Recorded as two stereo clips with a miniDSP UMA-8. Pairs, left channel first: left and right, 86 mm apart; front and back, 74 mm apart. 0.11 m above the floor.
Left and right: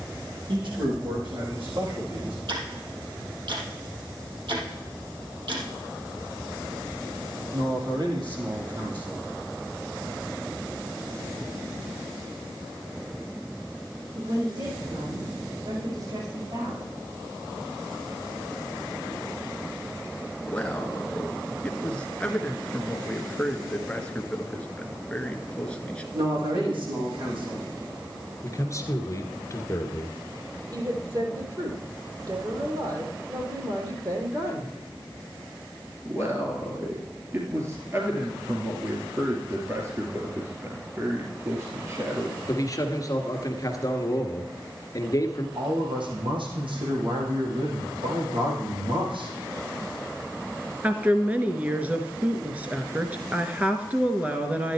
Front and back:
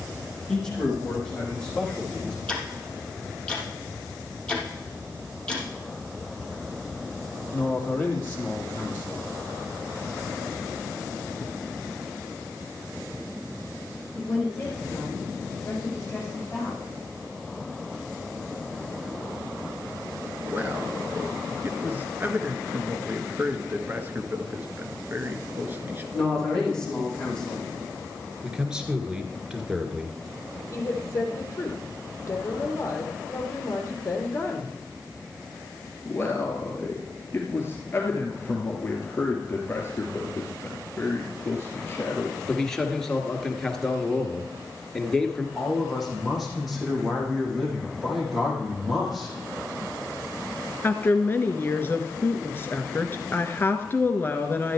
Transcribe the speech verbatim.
Each group works on its specialties. Nor for any small council. But when it did come, what did it stress about? Well, it was evident from what we have heard that Baskerville has been very closely. Nor for any small council. We come smoothly to thirdly. He had said the truth. Dead or alive, nothing like it then done. Well, it was evident from what we have heard that Baskerville has been very closely shadowed. But he shut himself up in Castelnuovo and gave from all of us must consider why we are living. By God, we must. After many years of fruitless effort, I have to allow that I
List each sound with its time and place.
0.5 s a man speaking: 80° right, 4.5 m; by 2.4 s 75° right, 7.5 m
2.5 s ticking: 75° right, 4 m
7.5 s a man speaking: 65° right, 4 m
14.2 s a woman speaking: 60° right, 5.5 m
20.4 s a man speaking: 155° left, 1.5 m
26.1 s a man speaking: 80° right, 6 m
28.4 s a man speaking: 105° left, 1.8 m
30.7 s a woman speaking: 50° right, 3 m
36.0 s a man speaking: 45° right, 2 m
42.5 s a man speaking: 80° left, 1.8 m
45.5 s a man speaking: 90° right, 5 m
50.8 s a woman speaking: 35° right, 1.3 m